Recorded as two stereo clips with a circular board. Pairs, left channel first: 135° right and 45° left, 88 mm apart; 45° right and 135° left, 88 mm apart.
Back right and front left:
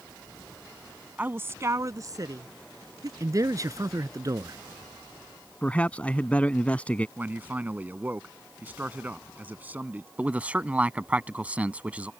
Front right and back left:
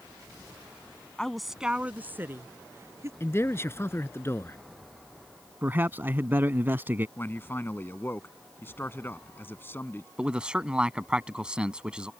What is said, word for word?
I will scour the city. And there is your father at the door. Perhaps I had better investigate. When he finally awoke, he started up as if somebody... But with a certain lack of practical sense, which is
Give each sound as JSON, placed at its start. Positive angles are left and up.
{"t": 1.2, "sound": "a woman speaking", "azimuth_deg": 20}
{"t": 3.2, "sound": "a man speaking", "azimuth_deg": 10}
{"t": 5.6, "sound": "a man speaking", "azimuth_deg": 170}
{"t": 7.2, "sound": "a man speaking", "azimuth_deg": -5}
{"t": 10.2, "sound": "a man speaking", "azimuth_deg": 80}